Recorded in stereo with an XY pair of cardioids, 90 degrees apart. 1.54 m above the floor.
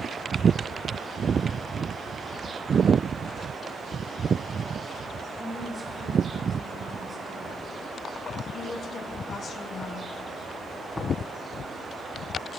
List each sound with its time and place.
5.4 s a woman speaking: 25° right, 7 m
8.5 s a woman speaking: 55° left, 5 m
11.0 s tapping: 15° left, 4 m